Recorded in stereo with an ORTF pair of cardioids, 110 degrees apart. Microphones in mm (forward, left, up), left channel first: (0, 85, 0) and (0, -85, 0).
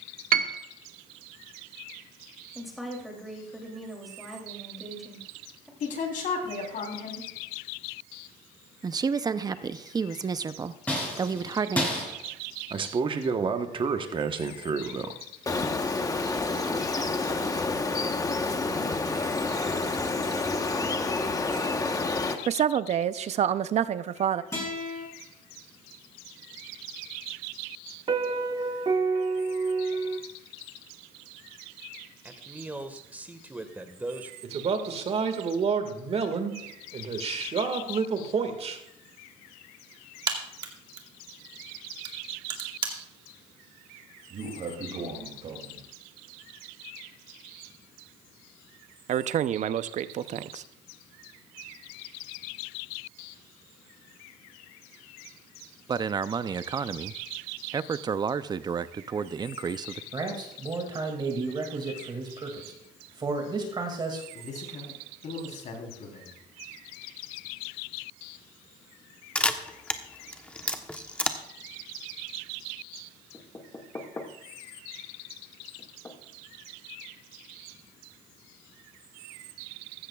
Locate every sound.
0.3 s a piano: 60° right, 1.2 m
2.5 s a woman speaking: straight ahead, 3 m
5.8 s a woman speaking: 55° left, 3.5 m
8.8 s a woman speaking: 25° right, 0.6 m
10.9 s a rattle: 10° left, 6 m
12.7 s a man speaking: 30° right, 1.1 m
15.5 s a bird: 20° left, 1.1 m
22.5 s a woman speaking: 45° right, 0.6 m
24.5 s a guitar: 20° left, 7.5 m
28.1 s a piano: 35° right, 1.4 m
32.2 s a man speaking: 10° right, 1.5 m
34.4 s a man speaking: 40° right, 1.9 m
40.3 s a crack: 30° right, 2 m
44.3 s a man speaking: 45° right, 2.5 m
49.1 s a man speaking: 50° right, 0.6 m
55.9 s a man speaking: 25° right, 0.5 m
60.1 s a man speaking: 30° right, 2.5 m
64.3 s a man speaking: 50° left, 3.5 m
69.3 s a camera shutter: 5° left, 1.0 m
73.3 s knocking: 20° left, 1.8 m